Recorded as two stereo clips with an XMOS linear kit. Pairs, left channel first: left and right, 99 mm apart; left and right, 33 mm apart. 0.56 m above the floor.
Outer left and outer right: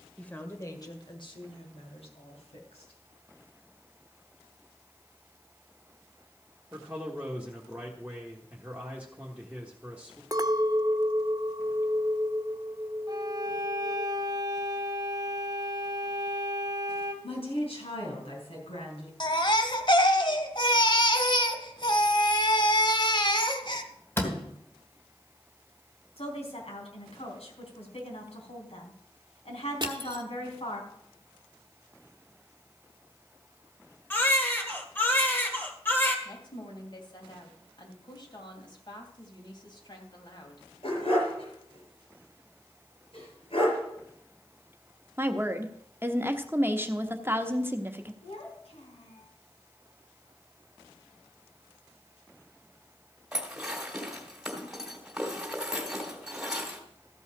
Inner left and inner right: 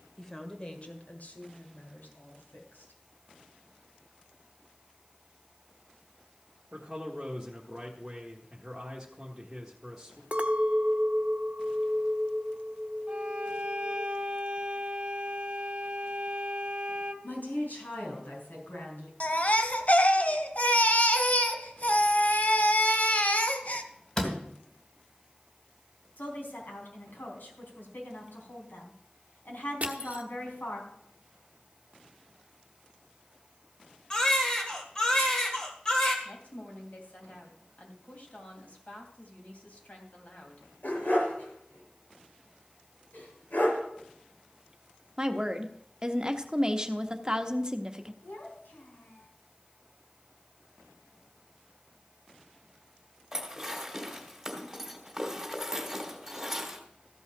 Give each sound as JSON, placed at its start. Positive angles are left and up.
{"t": 0.2, "sound": "a woman speaking", "side_deg": 10, "distance_m": 1.8}
{"t": 6.7, "sound": "a man speaking", "side_deg": -15, "distance_m": 1.3}
{"t": 10.3, "sound": "a clink", "side_deg": -35, "distance_m": 0.6}
{"t": 13.1, "sound": "a violin", "side_deg": -35, "distance_m": 1.4}
{"t": 17.2, "sound": "a woman speaking", "side_deg": 75, "distance_m": 6.5}
{"t": 19.2, "sound": "a baby crying", "side_deg": 50, "distance_m": 0.9}
{"t": 24.2, "sound": "a door slam", "side_deg": 20, "distance_m": 2.5}
{"t": 26.2, "sound": "a woman speaking", "side_deg": 80, "distance_m": 4.0}
{"t": 29.8, "sound": "crushing", "side_deg": -45, "distance_m": 1.0}
{"t": 34.1, "sound": "a baby crying", "side_deg": 20, "distance_m": 1.8}
{"t": 36.2, "sound": "a woman speaking", "side_deg": 50, "distance_m": 3.0}
{"t": 40.8, "sound": "a dog barking", "side_deg": 70, "distance_m": 5.0}
{"t": 45.2, "sound": "a woman speaking", "side_deg": -20, "distance_m": 1.0}
{"t": 48.2, "sound": "a child speaking", "side_deg": 85, "distance_m": 3.5}
{"t": 53.3, "sound": "dishes clattering", "side_deg": -5, "distance_m": 2.5}